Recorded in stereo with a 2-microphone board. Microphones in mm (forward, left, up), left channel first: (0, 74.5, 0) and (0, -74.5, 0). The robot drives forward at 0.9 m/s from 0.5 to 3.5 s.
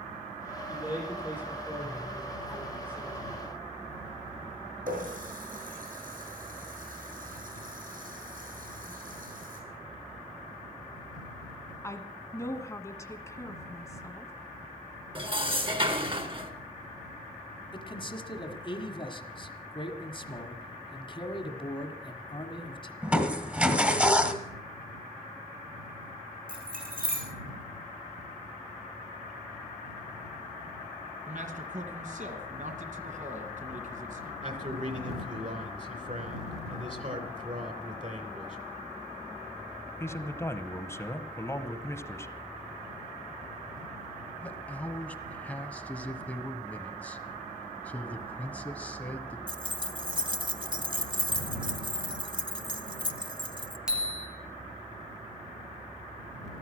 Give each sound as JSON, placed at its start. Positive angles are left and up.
{"t": 0.7, "sound": "a man speaking", "side_deg": -10, "distance_m": 8.0}
{"t": 4.9, "sound": "a running tap", "side_deg": -70, "distance_m": 6.5}
{"t": 11.8, "sound": "a woman speaking", "side_deg": 20, "distance_m": 1.7}
{"t": 15.2, "sound": "dishes clattering", "side_deg": -35, "distance_m": 1.6}
{"t": 17.7, "sound": "a man speaking", "side_deg": 35, "distance_m": 1.5}
{"t": 23.0, "sound": "crushing", "side_deg": -10, "distance_m": 1.8}
{"t": 26.5, "sound": "keys jangling", "side_deg": -75, "distance_m": 9.5}
{"t": 31.3, "sound": "a man speaking", "side_deg": -55, "distance_m": 2.0}
{"t": 34.4, "sound": "a man speaking", "side_deg": -55, "distance_m": 2.5}
{"t": 40.0, "sound": "a man speaking", "side_deg": 20, "distance_m": 1.0}
{"t": 44.4, "sound": "a man speaking", "side_deg": 10, "distance_m": 1.4}
{"t": 49.5, "sound": "keys jangling", "side_deg": -30, "distance_m": 0.9}
{"t": 53.9, "sound": "a bicycle bell", "side_deg": -5, "distance_m": 3.0}